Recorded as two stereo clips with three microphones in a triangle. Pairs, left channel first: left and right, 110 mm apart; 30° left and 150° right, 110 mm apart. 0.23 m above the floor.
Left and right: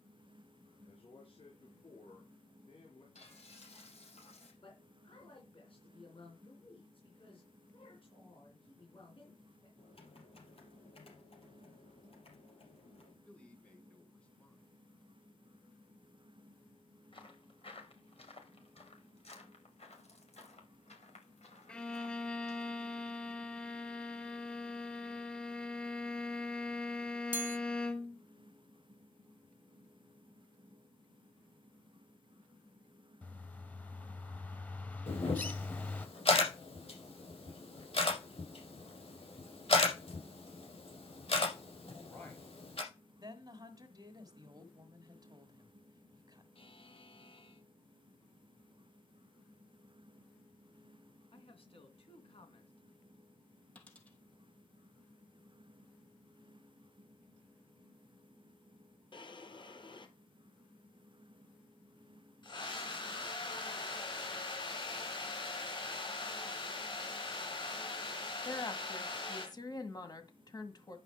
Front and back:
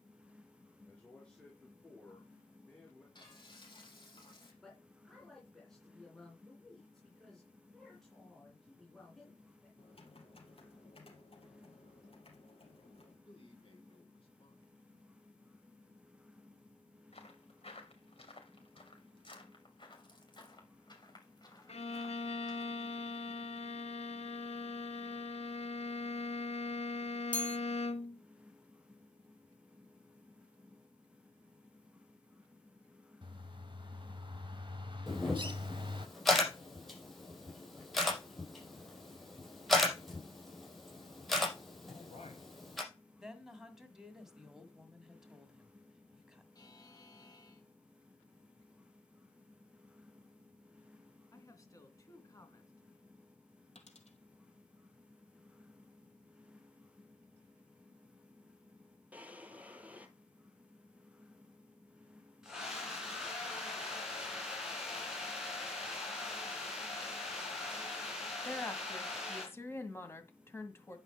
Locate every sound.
0.8 s a man speaking: 110° left, 4 m
3.1 s frying: 75° left, 4.5 m
4.6 s a man speaking: 115° left, 3.5 m
9.8 s typing on a keyboard: 60° left, 4 m
13.2 s a man speaking: 15° left, 1.9 m
17.1 s footsteps: 50° left, 4.5 m; by 22.7 s 90° left, 7 m
21.7 s a violin: 10° left, 0.6 m
27.3 s a chime: 35° right, 1.2 m
33.2 s a bird: 165° left, 1.0 m
35.1 s a camera shutter: 120° left, 4.5 m
41.8 s a man speaking: 25° left, 4.5 m
43.2 s a woman speaking: 65° right, 2 m
46.5 s a buzzer: 75° left, 1.4 m
51.3 s a man speaking: 85° left, 2.5 m
53.8 s a dropped coin: 15° left, 2.5 m
59.1 s a drawer: 135° left, 1.5 m
62.4 s a scream: 130° left, 3 m
68.5 s a woman speaking: 80° left, 1.9 m